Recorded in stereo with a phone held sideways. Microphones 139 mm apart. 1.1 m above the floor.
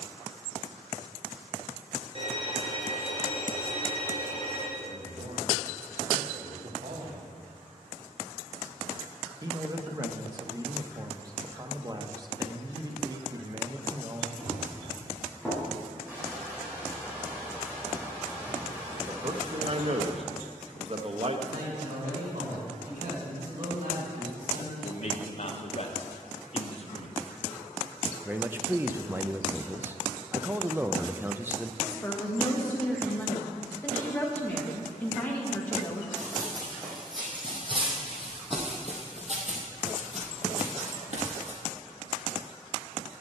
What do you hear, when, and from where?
2.1 s a violin: 40° right (ahead or behind), 4 m
4.8 s a man speaking: 80° right, 2.5 m
9.4 s a man speaking: 30° right (ahead or behind), 1.0 m
14.4 s running footsteps: 15° right (ahead or behind), 5 m; by 15.7 s centre (ahead or behind), 5.5 m
16.1 s crushing: 10° right (ahead or behind), 3.5 m
19.1 s a man speaking: 45° right (ahead or behind), 1.0 m
21.5 s a man speaking: 85° right, 4 m
24.8 s a man speaking: 50° left (ahead or behind), 1.3 m
28.2 s a man speaking: 15° right (ahead or behind), 0.6 m
31.8 s a woman speaking: 10° left (ahead or behind), 1.5 m
36.1 s running footsteps: 25° right (ahead or behind), 3 m; by 41.6 s 55° right (ahead or behind), 2.5 m